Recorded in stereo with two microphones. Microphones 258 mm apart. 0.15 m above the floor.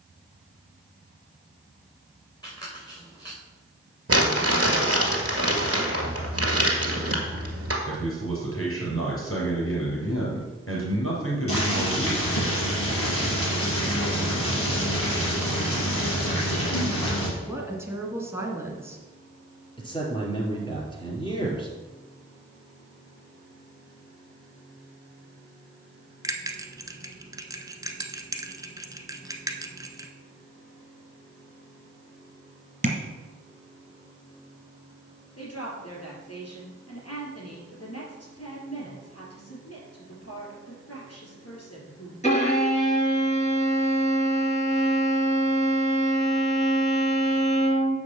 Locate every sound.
2.4 s a squeak: 15° left (ahead or behind), 3.5 m
4.1 s crumpling: 60° right (ahead or behind), 2.0 m
7.9 s a man speaking: 60° left (ahead or behind), 3.5 m
11.5 s boiling: 55° left (ahead or behind), 4 m
17.4 s a woman speaking: 10° right (ahead or behind), 1.6 m
19.8 s a man speaking: 20° left (ahead or behind), 2.5 m
26.2 s a bell: 15° right (ahead or behind), 0.8 m
32.8 s tapping: 30° right (ahead or behind), 2.0 m
35.4 s a woman speaking: 65° left (ahead or behind), 3.5 m
42.2 s a violin: 25° left (ahead or behind), 3 m